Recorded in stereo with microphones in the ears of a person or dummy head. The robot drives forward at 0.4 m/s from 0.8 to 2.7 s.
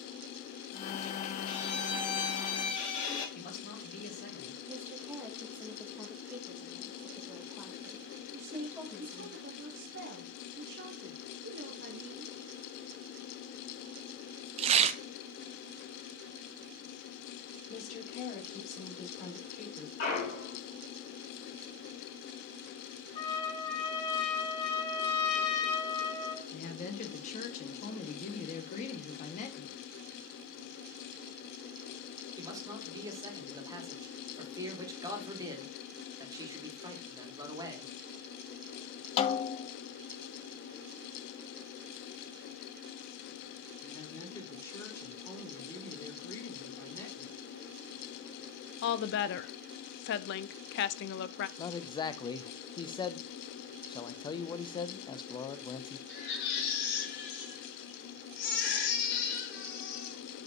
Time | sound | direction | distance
1.4 | a violin | 30° left (ahead or behind) | 5.5 m
3.4 | a man speaking | 50° left (ahead or behind) | 6 m
4.7 | a woman speaking | 10° right (ahead or behind) | 2 m
8.3 | a woman speaking | 55° right (ahead or behind) | 1.0 m
14.6 | tearing paper | 35° right (ahead or behind) | 0.5 m
17.7 | a woman speaking | 50° left (ahead or behind) | 5 m
20.0 | a clunk | 60° left (ahead or behind) | 6 m
23.1 | a trumpet | 35° left (ahead or behind) | 7.5 m
26.5 | a woman speaking | 45° left (ahead or behind) | 1.9 m
32.4 | a man speaking | 20° right (ahead or behind) | 2 m
39.2 | a snare drum | 35° left (ahead or behind) | 0.6 m
43.8 | a woman speaking | 20° left (ahead or behind) | 4.5 m
48.8 | a woman speaking | 60° left (ahead or behind) | 0.6 m
51.6 | a man speaking | 20° left (ahead or behind) | 0.6 m
56.1 | a baby crying | 55° left (ahead or behind) | 5.5 m